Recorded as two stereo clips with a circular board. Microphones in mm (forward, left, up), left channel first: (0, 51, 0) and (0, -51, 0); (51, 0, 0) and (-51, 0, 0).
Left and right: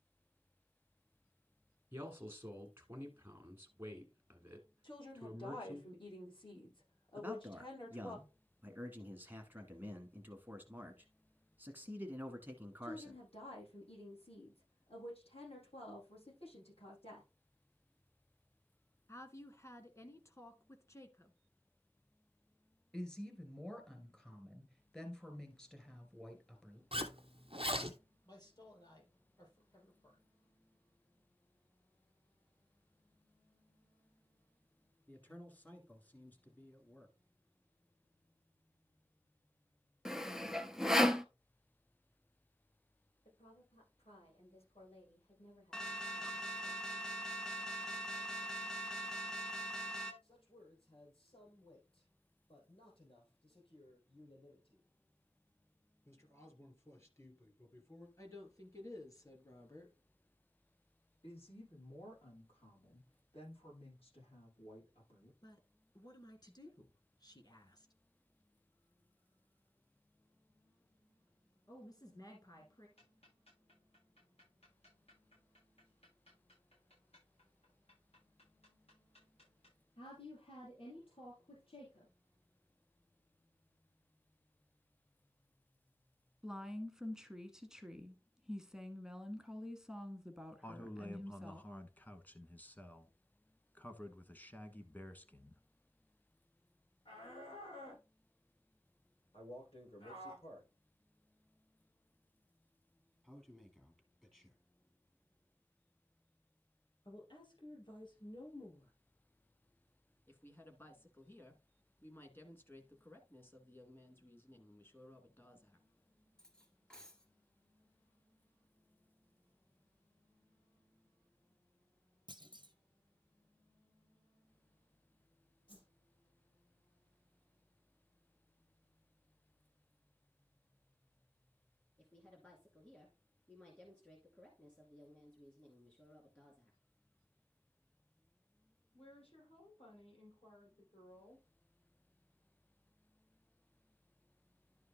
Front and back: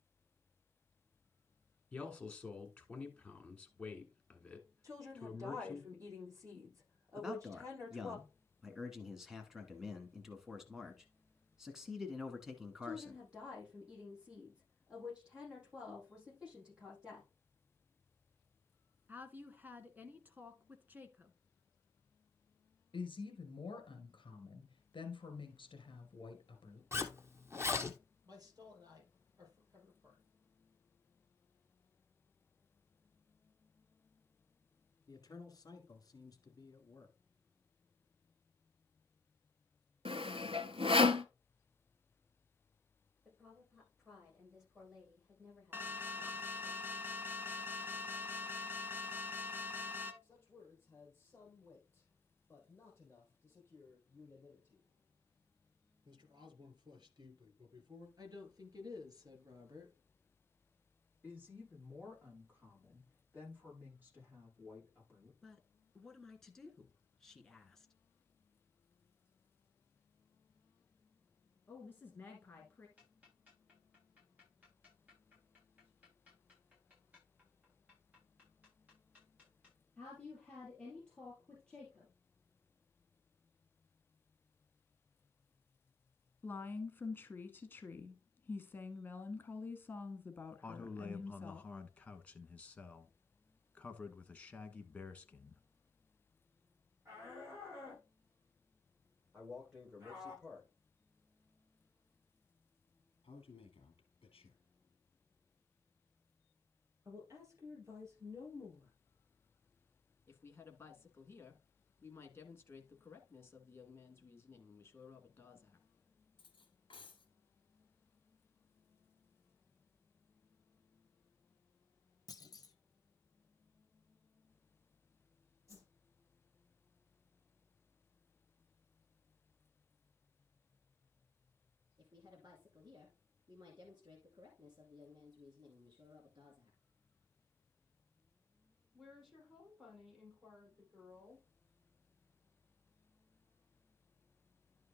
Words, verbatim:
He also sold twenty pounds weight of it. Children have died from eating the seeds. Balthar, young, by urging his half-drunken men into a forced march, succeeded in overtaking Carson. Children have died from eating the seeds, of which ten or twelve were sufficient to cause death. Have you had any talk with Jacob? It is even more uncommon than for minks to have white upper lips. My skull and I are forever apart. The eternal cycle seems to be at work. The Prabhupada Pride and this poor lady have never had... Such words had some weight, but not enough to secure unanimity. Mister Osborne flushed deeply, but before... I don't think it is, said Robert. It is even more uncommon than for minks to have white upper lip. But what am I to do? She asked. Oh, Missus Magpie prick. Have you had any talk with Jacob? Flying from tree to tree, he sang melancholy songs about her Otto lay upon himself. The hard couch in his cell, covered with a shaggy bearskin. I walked in Gramercy Park. How would you make out Betcher? I will ask your advice no more. If we had a bicycle here, we might demonstrate the correctness of the young man's reasoning, Monsieur Robert Darzac. If we had a bicycle here, we might demonstrate the correctness of the young man's reasoning, Monsieur Robert Darzac. Where is your home, Bunny? Inquired the girl.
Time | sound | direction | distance
1.9 | a man speaking | 65° right | 1.3 m
4.8 | a woman speaking | 125° left | 5.5 m
7.2 | a man speaking | 105° right | 1.1 m
12.8 | a woman speaking | 100° left | 6 m
19.1 | a woman speaking | 125° left | 1.2 m
22.9 | a woman speaking | 5° left | 2.5 m
26.9 | a zipper | 115° right | 1.0 m
28.2 | a man speaking | 135° left | 4 m
35.1 | a man speaking | 25° left | 1.8 m
40.0 | sawing | 175° right | 0.6 m
43.2 | a woman speaking | 100° left | 7 m
45.7 | an alarm | 165° left | 1.2 m
50.2 | a man speaking | 70° left | 3.5 m
56.0 | a man speaking | 145° left | 3 m
58.2 | a woman speaking | 140° left | 2.5 m
61.2 | a woman speaking | 110° left | 7.5 m
65.4 | a woman speaking | 85° left | 1.5 m
71.7 | a woman speaking | 60° left | 2 m
73.0 | ticking | 105° left | 7 m
80.0 | a woman speaking | 85° left | 4 m
86.4 | a woman speaking | 15° right | 1.1 m
90.6 | a man speaking | 50° left | 1.0 m
97.0 | a shout | 120° left | 8 m
99.3 | a man speaking | 95° left | 6.5 m
103.2 | a man speaking | 5° left | 2.5 m
107.0 | a woman speaking | 125° left | 3 m
110.3 | a woman speaking | 40° left | 1.6 m
116.4 | cutlery clinking | 10° left | 1.6 m
122.3 | a clunk | 50° right | 1.0 m
125.7 | a whoosh | 125° left | 4 m
132.0 | a woman speaking | 160° left | 2 m
138.9 | a woman speaking | 95° left | 5.5 m